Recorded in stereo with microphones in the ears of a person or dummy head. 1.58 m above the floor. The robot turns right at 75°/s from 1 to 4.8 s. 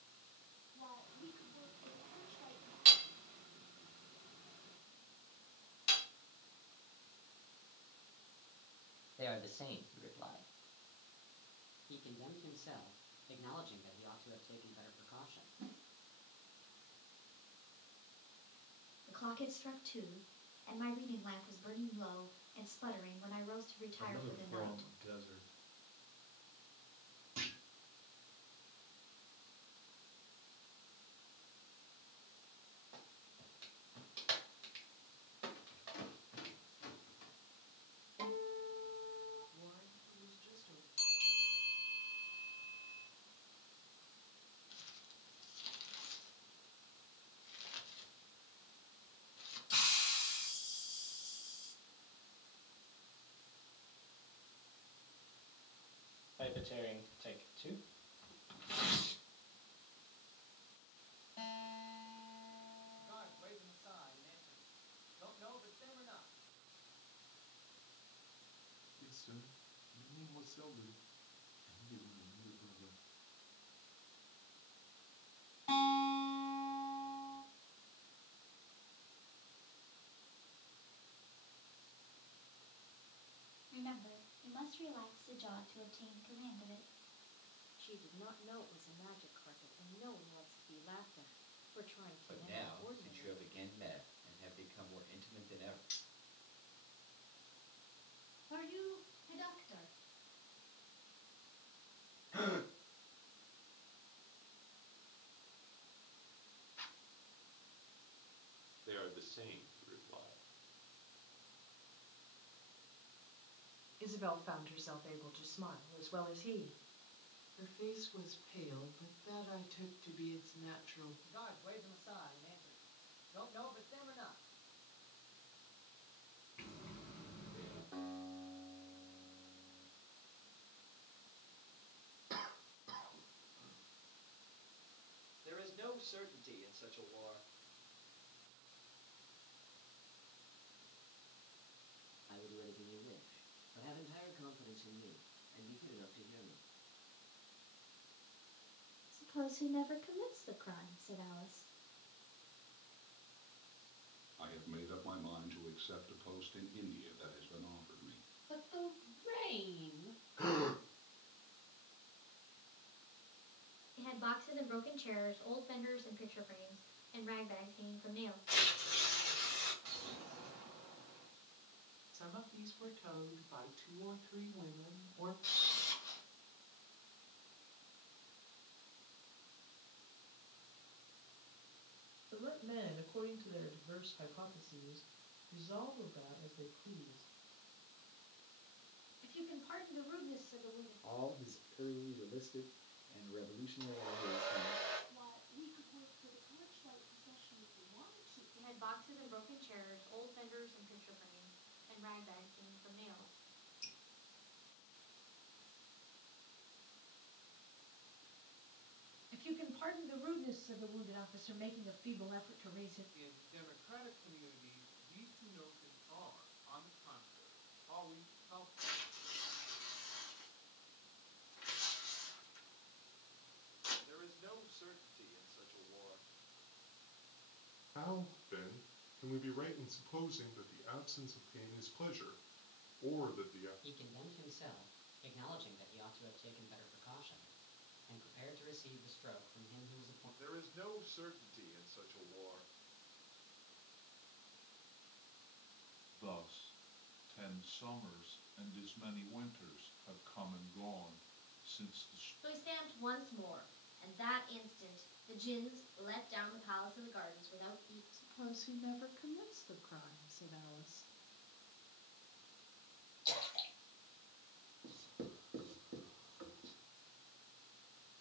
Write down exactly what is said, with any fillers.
They are the same, he replied. He condemned himself, acknowledging that he ought to have taken better precaution. The clock had struck two, and my reading lamp was burning low and sputtering when I rose to retire Another for the night. Desert. Paper tearing, take two. Guard waving aside and answering. Don't know if it's them or not. Yes, sir. My name was Selby. I'm giving you another brother. Remember, you must relax the jaw to obtain command of it. She did not know it was a magic carpet, and no one wants to be laughed at for trying to But now, since you have again met and have become more intimate than ever. Are you a doctor? They are the same, he replied. Isabel found herself able to smile as well as he. Her face was pale, but that I took to be its natural. The guard waved him aside and answered. Don't know if it's them or not. There is no certainty in such a war. I would do anything you wish, but have entire confidence in you, and be good enough to hear me. Suppose he never commits the crime, said Alice. I have made up my mind to accept a post in India that has been offered me. But the rain! It had boxes of broken chairs, old fenders and picture frames, and rag bags hanging from nails. Some of these were towed by two or three women, or... The right men, according to their diverse hypotheses, resolve about as they please. If you can pardon the rudeness, said the woman. All his early realistic and revolutionary ideas. Why, we could work for the Torchlight Procession if we wanted to. It had boxes of broken chairs, old fenders and picture frames, and rag bags hanging from nails. If you can pardon the rudeness, said the wounded officer, making a feeble effort to raise it. In democratic communities, these two notions are, on the contrary, always helpful. There is no certainty in such a war. How, then, can we be right in supposing that the absence of pain is pleasure, or that the... He condemned himself, acknowledging that he ought to have taken better precaution, and prepared to receive the stroke from him who was appointed. There is no certainty in such a war. Thus, ten summers and as many winters have come and gone since the... So he stamped once more, and that instant the jinns let down the palace and the gardens without eat. Suppose he never commits the crime, said Alice.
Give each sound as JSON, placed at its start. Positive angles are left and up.
{"t": 0.7, "sound": "a woman speaking", "azimuth_deg": 115, "distance_m": 1.5}
{"t": 2.9, "sound": "hammering", "side_deg": -35, "distance_m": 0.7}
{"t": 9.2, "sound": "a man speaking", "side_deg": 15, "distance_m": 0.7}
{"t": 11.9, "sound": "a man speaking", "side_deg": 75, "distance_m": 0.5}
{"t": 15.6, "sound": "a whoosh", "side_deg": -60, "distance_m": 0.7}
{"t": 19.1, "sound": "a woman speaking", "side_deg": 55, "distance_m": 1.2}
{"t": 24.0, "sound": "a man speaking", "side_deg": -45, "distance_m": 0.9}
{"t": 27.4, "sound": "a clunk", "side_deg": -40, "distance_m": 0.6}
{"t": 32.9, "sound": "a clap", "side_deg": -65, "distance_m": 1.1}
{"t": 35.5, "sound": "a rattle", "side_deg": 50, "distance_m": 0.5}
{"t": 38.2, "sound": "a guitar", "side_deg": -35, "distance_m": 1.0}
{"t": 39.5, "sound": "a woman speaking", "side_deg": -60, "distance_m": 1.1}
{"t": 41.0, "sound": "a bell", "side_deg": 35, "distance_m": 1.5}
{"t": 44.7, "sound": "crumpling", "side_deg": 70, "distance_m": 0.6}
{"t": 49.7, "sound": "a hiss", "side_deg": 50, "distance_m": 1.2}
{"t": 56.4, "sound": "tearing paper", "side_deg": 10, "distance_m": 1.2}
{"t": 61.4, "sound": "a guitar", "side_deg": 40, "distance_m": 1.1}
{"t": 63.0, "sound": "a man speaking", "side_deg": -5, "distance_m": 0.8}
{"t": 69.0, "sound": "a man speaking", "side_deg": 80, "distance_m": 0.8}
{"t": 75.7, "sound": "a guitar", "side_deg": 35, "distance_m": 1.8}
{"t": 83.7, "sound": "a woman speaking", "side_deg": 25, "distance_m": 1.3}
{"t": 87.8, "sound": "a woman speaking", "side_deg": 40, "distance_m": 0.6}
{"t": 92.3, "sound": "a man speaking", "side_deg": -50, "distance_m": 1.3}
{"t": 95.9, "sound": "keys jangling", "side_deg": 55, "distance_m": 0.9}
{"t": 98.5, "sound": "a woman speaking", "side_deg": 50, "distance_m": 1.3}
{"t": 102.3, "sound": "a gasp", "side_deg": 15, "distance_m": 0.7}
{"t": 106.8, "sound": "a zipper", "side_deg": 10, "distance_m": 0.6}
{"t": 108.9, "sound": "a man speaking", "side_deg": -60, "distance_m": 0.9}
{"t": 114.0, "sound": "a woman speaking", "side_deg": -10, "distance_m": 0.7}
{"t": 117.6, "sound": "a woman speaking", "side_deg": 75, "distance_m": 1.1}
{"t": 121.2, "sound": "a man speaking", "side_deg": 30, "distance_m": 0.7}
{"t": 126.6, "sound": "breathing", "side_deg": 45, "distance_m": 1.7}
{"t": 127.9, "sound": "a guitar", "side_deg": -15, "distance_m": 0.6}
{"t": 132.3, "sound": "a cough", "side_deg": -50, "distance_m": 0.8}
{"t": 135.4, "sound": "a man speaking", "side_deg": -45, "distance_m": 1.0}
{"t": 142.3, "sound": "a man speaking", "side_deg": 65, "distance_m": 1.1}
{"t": 149.1, "sound": "a woman speaking", "side_deg": 35, "distance_m": 0.6}
{"t": 154.4, "sound": "a man speaking", "side_deg": -35, "distance_m": 0.9}
{"t": 158.5, "sound": "a woman speaking", "side_deg": 35, "distance_m": 1.4}
{"t": 160.4, "sound": "a gasp", "side_deg": 20, "distance_m": 0.7}
{"t": 164.0, "sound": "a woman speaking", "side_deg": 55, "distance_m": 1.1}
{"t": 168.5, "sound": "tearing paper", "side_deg": 55, "distance_m": 1.2}
{"t": 169.8, "sound": "an explosion", "side_deg": -70, "distance_m": 1.1}
{"t": 172.1, "sound": "a woman speaking", "side_deg": -75, "distance_m": 0.9}
{"t": 175.4, "sound": "a camera shutter", "side_deg": 20, "distance_m": 0.6}
{"t": 182.3, "sound": "a woman speaking", "side_deg": -50, "distance_m": 1.0}
{"t": 189.2, "sound": "a woman speaking", "side_deg": 70, "distance_m": 0.9}
{"t": 191.0, "sound": "a man speaking", "side_deg": 30, "distance_m": 0.5}
{"t": 193.8, "sound": "a hair dryer", "side_deg": -20, "distance_m": 0.8}
{"t": 195.1, "sound": "a woman speaking", "side_deg": -30, "distance_m": 0.9}
{"t": 198.6, "sound": "a woman speaking", "side_deg": -65, "distance_m": 0.9}
{"t": 203.8, "sound": "dripping", "side_deg": 50, "distance_m": 1.5}
{"t": 209.3, "sound": "a woman speaking", "side_deg": -60, "distance_m": 1.4}
{"t": 213.1, "sound": "a man speaking", "side_deg": -85, "distance_m": 0.9}
{"t": 218.8, "sound": "tearing paper", "side_deg": 85, "distance_m": 0.8}
{"t": 224.1, "sound": "a man speaking", "side_deg": -70, "distance_m": 0.8}
{"t": 227.9, "sound": "a man speaking", "side_deg": 50, "distance_m": 0.6}
{"t": 233.8, "sound": "a man speaking", "side_deg": 35, "distance_m": 1.5}
{"t": 240.4, "sound": "a man speaking", "side_deg": -15, "distance_m": 0.6}
{"t": 246.1, "sound": "a man speaking", "side_deg": 5, "distance_m": 1.1}
{"t": 252.4, "sound": "a woman speaking", "side_deg": 60, "distance_m": 1.2}
{"t": 258.1, "sound": "a woman speaking", "side_deg": 55, "distance_m": 0.5}
{"t": 263.2, "sound": "a splash", "side_deg": 25, "distance_m": 1.3}
{"t": 264.8, "sound": "writing", "side_deg": -70, "distance_m": 0.8}